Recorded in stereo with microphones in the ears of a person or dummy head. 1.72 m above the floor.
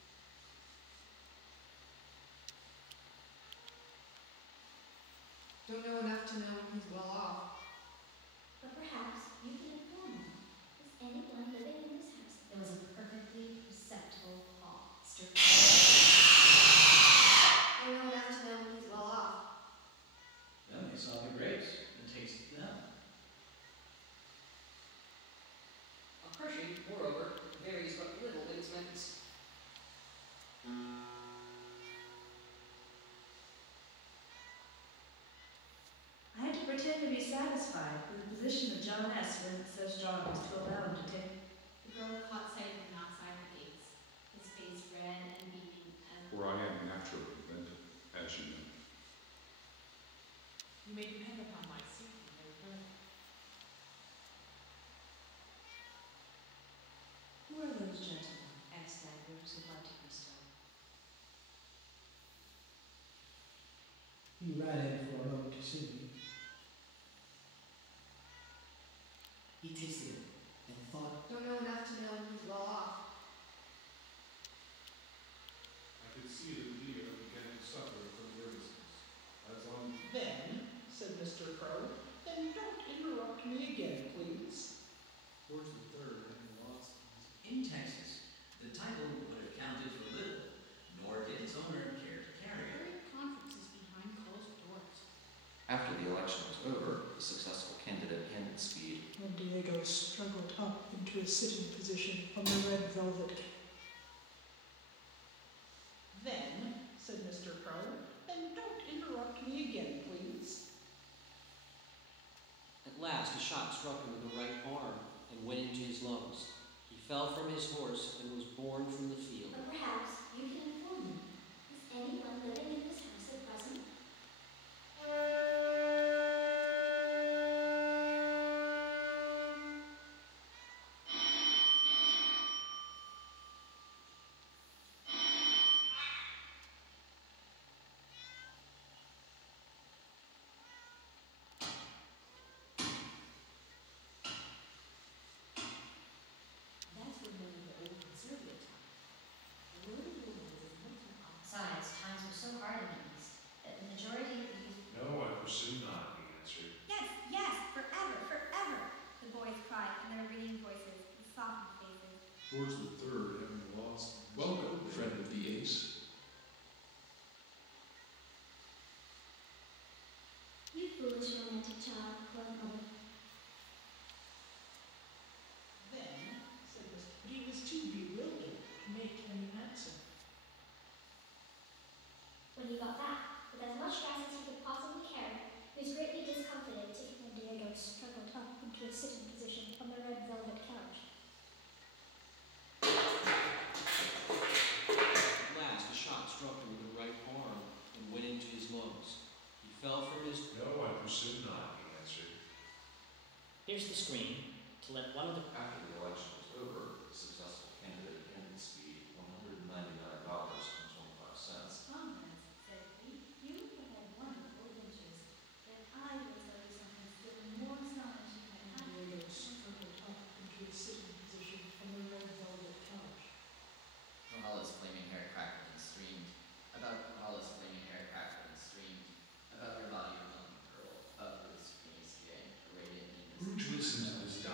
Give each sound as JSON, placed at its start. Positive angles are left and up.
{"t": 5.7, "sound": "a woman speaking", "side_deg": 45, "distance_m": 0.7}
{"t": 8.6, "sound": "a woman speaking", "side_deg": -15, "distance_m": 0.7}
{"t": 12.5, "sound": "a woman speaking", "side_deg": 0, "distance_m": 1.4}
{"t": 15.3, "sound": "a scream", "side_deg": 30, "distance_m": 1.2}
{"t": 17.8, "sound": "a woman speaking", "side_deg": 25, "distance_m": 1.2}
{"t": 20.7, "sound": "a man speaking", "side_deg": 55, "distance_m": 1.8}
{"t": 26.2, "sound": "a man speaking", "side_deg": 10, "distance_m": 0.9}
{"t": 30.6, "sound": "a guitar", "side_deg": 40, "distance_m": 1.7}
{"t": 36.3, "sound": "a woman speaking", "side_deg": 55, "distance_m": 0.8}
{"t": 40.2, "sound": "knocking", "side_deg": -20, "distance_m": 0.8}
{"t": 41.8, "sound": "a woman speaking", "side_deg": 35, "distance_m": 1.6}
{"t": 46.3, "sound": "a man speaking", "side_deg": 60, "distance_m": 0.6}
{"t": 50.9, "sound": "a woman speaking", "side_deg": -5, "distance_m": 0.8}
{"t": 57.5, "sound": "a woman speaking", "side_deg": -5, "distance_m": 0.9}
{"t": 64.4, "sound": "a man speaking", "side_deg": -20, "distance_m": 0.8}
{"t": 69.6, "sound": "a man speaking", "side_deg": 5, "distance_m": 1.5}
{"t": 71.3, "sound": "a woman speaking", "side_deg": 45, "distance_m": 0.5}
{"t": 76.0, "sound": "a man speaking", "side_deg": 10, "distance_m": 1.3}
{"t": 80.0, "sound": "a woman speaking", "side_deg": -20, "distance_m": 0.7}
{"t": 85.5, "sound": "a man speaking", "side_deg": 55, "distance_m": 0.6}
{"t": 87.4, "sound": "a man speaking", "side_deg": 85, "distance_m": 1.2}
{"t": 92.7, "sound": "a woman speaking", "side_deg": 35, "distance_m": 0.5}
{"t": 95.7, "sound": "a man speaking", "side_deg": -45, "distance_m": 0.7}
{"t": 99.2, "sound": "a woman speaking", "side_deg": 75, "distance_m": 0.6}
{"t": 102.5, "sound": "a cupboard door", "side_deg": 20, "distance_m": 1.1}
{"t": 106.1, "sound": "a woman speaking", "side_deg": -10, "distance_m": 0.6}
{"t": 112.8, "sound": "a man speaking", "side_deg": 5, "distance_m": 0.6}
{"t": 119.5, "sound": "a woman speaking", "side_deg": 60, "distance_m": 1.5}
{"t": 125.0, "sound": "a flute", "side_deg": 20, "distance_m": 1.3}
{"t": 131.1, "sound": "a phone ringing", "side_deg": 20, "distance_m": 1.4}
{"t": 135.9, "sound": "a cat meowing", "side_deg": 15, "distance_m": 1.9}
{"t": 141.6, "sound": "an alarm clock", "side_deg": 10, "distance_m": 1.9}
{"t": 146.9, "sound": "a woman speaking", "side_deg": 20, "distance_m": 0.9}
{"t": 151.4, "sound": "a woman speaking", "side_deg": 0, "distance_m": 1.5}
{"t": 154.9, "sound": "a man speaking", "side_deg": 25, "distance_m": 1.3}
{"t": 156.9, "sound": "a woman speaking", "side_deg": -70, "distance_m": 0.7}
{"t": 162.5, "sound": "a man speaking", "side_deg": 60, "distance_m": 0.7}
{"t": 164.4, "sound": "a woman speaking", "side_deg": 70, "distance_m": 0.7}
{"t": 170.7, "sound": "a woman speaking", "side_deg": -60, "distance_m": 1.1}
{"t": 175.8, "sound": "a woman speaking", "side_deg": 70, "distance_m": 1.1}
{"t": 177.2, "sound": "a woman speaking", "side_deg": 15, "distance_m": 1.6}
{"t": 182.6, "sound": "a woman speaking", "side_deg": 20, "distance_m": 1.8}
{"t": 187.2, "sound": "a woman speaking", "side_deg": 15, "distance_m": 0.6}
{"t": 192.8, "sound": "a rattle", "side_deg": -20, "distance_m": 0.8}
{"t": 195.4, "sound": "a man speaking", "side_deg": 50, "distance_m": 0.5}
{"t": 200.5, "sound": "a man speaking", "side_deg": 60, "distance_m": 1.7}
{"t": 203.7, "sound": "a man speaking", "side_deg": -20, "distance_m": 0.6}
{"t": 205.5, "sound": "a man speaking", "side_deg": 10, "distance_m": 1.2}
{"t": 211.9, "sound": "a woman speaking", "side_deg": -35, "distance_m": 0.7}
{"t": 218.6, "sound": "a woman speaking", "side_deg": -30, "distance_m": 0.9}
{"t": 224.3, "sound": "a man speaking", "side_deg": -70, "distance_m": 0.7}
{"t": 227.1, "sound": "a man speaking", "side_deg": 45, "distance_m": 1.8}
{"t": 233.4, "sound": "a man speaking", "side_deg": 5, "distance_m": 1.2}